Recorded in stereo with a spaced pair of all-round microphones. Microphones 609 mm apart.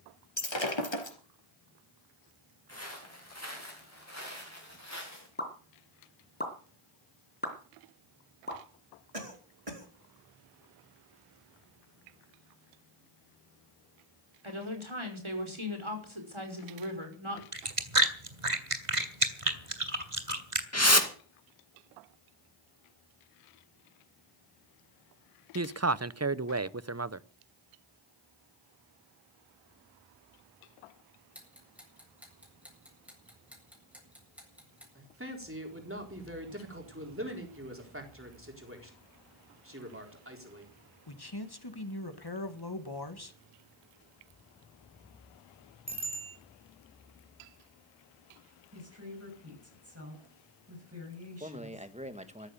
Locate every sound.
0.4 s breaking glass: 45° left (ahead or behind), 3.5 m
2.7 s footsteps: 25° left (ahead or behind), 6.5 m
5.4 s a pop: 15° left (ahead or behind), 3.5 m
9.1 s a cough: 65° right (ahead or behind), 4 m
14.4 s a woman speaking: 50° right (ahead or behind), 5 m
17.5 s chewing: 60° right (ahead or behind), 2 m
20.7 s a whoosh: 25° left (ahead or behind), 2 m
25.6 s a man speaking: 25° right (ahead or behind), 0.6 m
31.4 s ticking: centre (ahead or behind), 8 m
35.0 s a man speaking: 20° right (ahead or behind), 4 m
41.1 s a man speaking: 40° left (ahead or behind), 1.8 m
45.9 s a bicycle bell: 10° right (ahead or behind), 5.5 m
48.7 s a woman speaking: 25° right (ahead or behind), 7.5 m
51.4 s a man speaking: 10° right (ahead or behind), 1.7 m